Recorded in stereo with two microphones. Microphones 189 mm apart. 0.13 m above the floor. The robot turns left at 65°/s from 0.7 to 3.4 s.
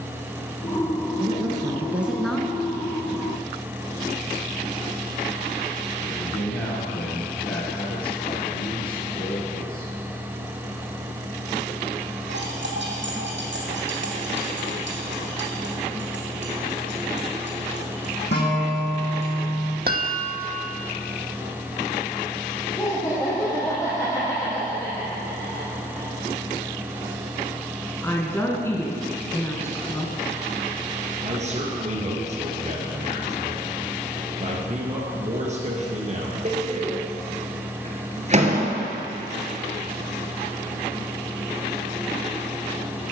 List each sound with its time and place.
1.2 s a woman speaking: 115° right, 1.1 m; by 2.5 s 160° left, 1.1 m
6.0 s a man speaking: 55° left (ahead or behind), 2.5 m
12.3 s cutlery clinking: 80° right, 3 m
18.3 s a guitar: 70° left (ahead or behind), 4.5 m
19.9 s a chime: 60° right (ahead or behind), 0.8 m
22.8 s laughter: 15° left (ahead or behind), 4 m
28.0 s a woman speaking: 15° left (ahead or behind), 1.4 m
31.2 s a man speaking: 40° right (ahead or behind), 2.5 m
36.5 s a door slam: 40° right (ahead or behind), 1.3 m